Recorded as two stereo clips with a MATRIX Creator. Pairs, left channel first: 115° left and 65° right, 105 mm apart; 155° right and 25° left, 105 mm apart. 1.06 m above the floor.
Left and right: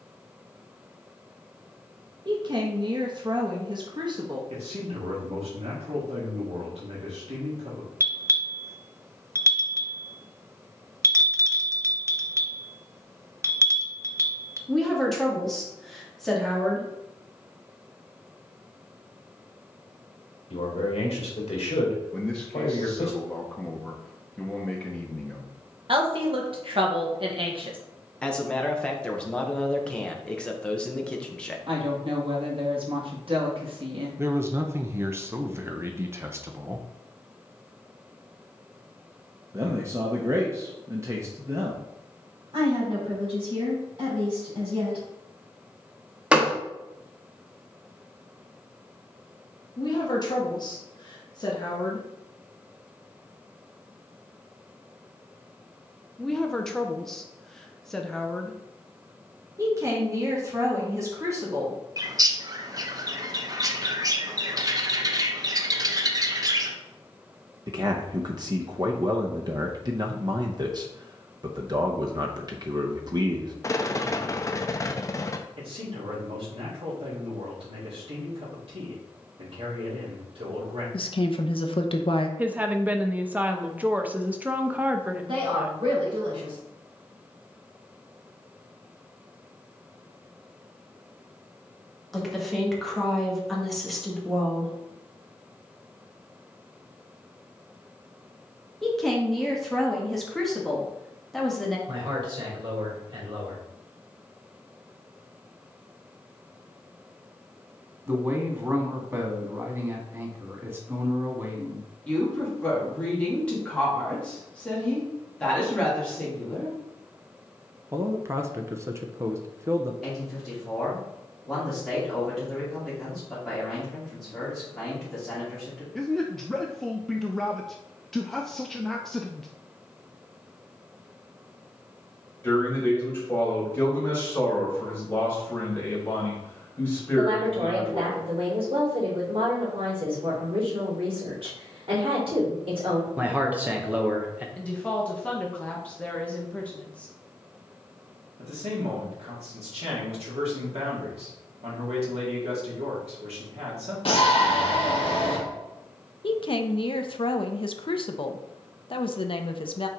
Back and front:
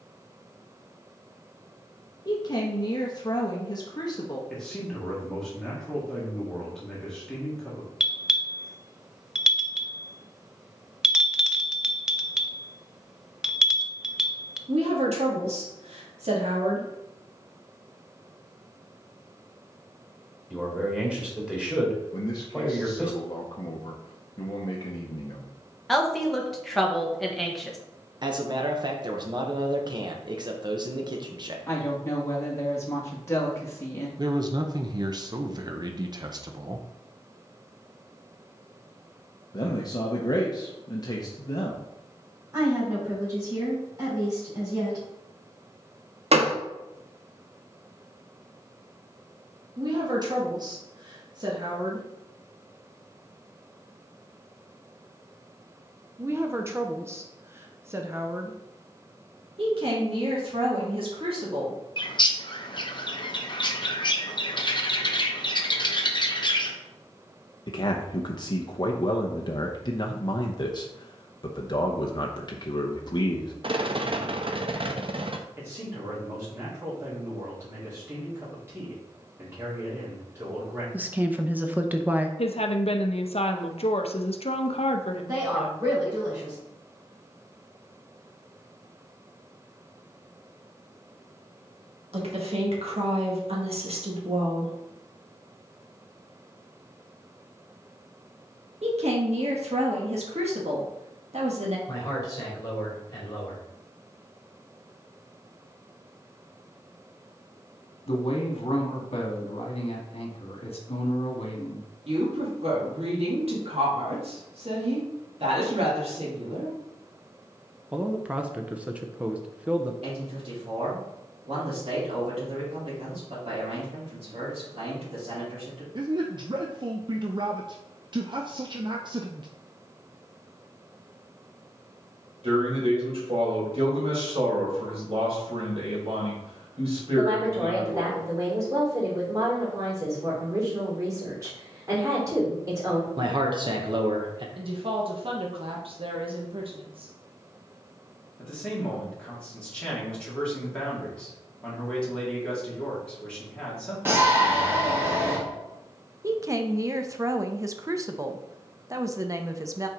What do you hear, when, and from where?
2.2 s a woman speaking: 110° right, 1.0 m
4.5 s a man speaking: 75° right, 1.7 m
8.0 s a bell: 55° right, 0.5 m
14.7 s a woman speaking: 25° left, 2 m
20.5 s a man speaking: 100° left, 2.5 m
22.1 s a man speaking: 165° right, 0.8 m
25.9 s a woman speaking: 70° right, 1.3 m
28.2 s a man speaking: 35° left, 1.0 m
31.7 s a woman speaking: 95° right, 1.7 m
34.2 s a man speaking: 10° right, 0.6 m
39.5 s a man speaking: 120° right, 0.8 m
42.5 s a woman speaking: 35° right, 3.5 m
46.3 s a gunshot: 10° left, 1.0 m
49.8 s a woman speaking: 70° left, 1.4 m
56.2 s a woman speaking: 30° left, 0.6 m
59.6 s a woman speaking: 10° right, 2.5 m
62.0 s a bird: 120° right, 0.6 m
67.7 s a man speaking: 115° right, 0.7 m
73.6 s a rattle: 55° left, 0.6 m
75.6 s a man speaking: 45° right, 3 m
80.9 s a woman speaking: 95° left, 0.8 m
82.4 s a woman speaking: 140° right, 0.7 m
85.3 s a woman speaking: 30° right, 3 m
92.1 s a woman speaking: 25° left, 1.8 m
98.8 s a woman speaking: 25° left, 1.2 m
101.9 s a man speaking: 100° right, 3 m
108.1 s a man speaking: 135° right, 1.6 m
112.1 s a woman speaking: 35° left, 2.5 m
117.9 s a man speaking: 45° right, 0.7 m
120.0 s a man speaking: 30° left, 3 m
126.0 s a man speaking: 30° left, 0.5 m
132.4 s a man speaking: 40° left, 3 m
137.2 s a woman speaking: 40° right, 3.5 m
143.2 s a man speaking: 5° left, 1.1 m
144.6 s a woman speaking: 40° left, 1.1 m
148.4 s a man speaking: 80° right, 2 m
154.1 s a shout: 90° left, 1.9 m
156.2 s a woman speaking: 80° left, 0.7 m